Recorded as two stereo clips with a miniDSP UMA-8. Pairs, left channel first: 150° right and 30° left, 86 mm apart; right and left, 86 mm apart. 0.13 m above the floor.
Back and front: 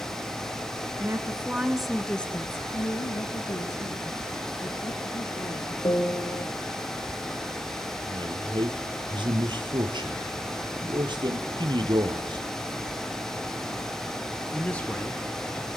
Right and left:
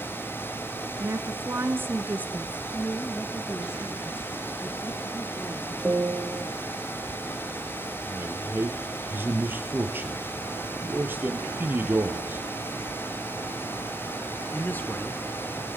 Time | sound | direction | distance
1.0 | a woman speaking | 60° left | 1.9 m
2.7 | a woman speaking | 140° right | 2 m
5.8 | a piano | 170° left | 4 m
8.1 | a man speaking | 25° left | 3 m
14.5 | a man speaking | 105° right | 1.4 m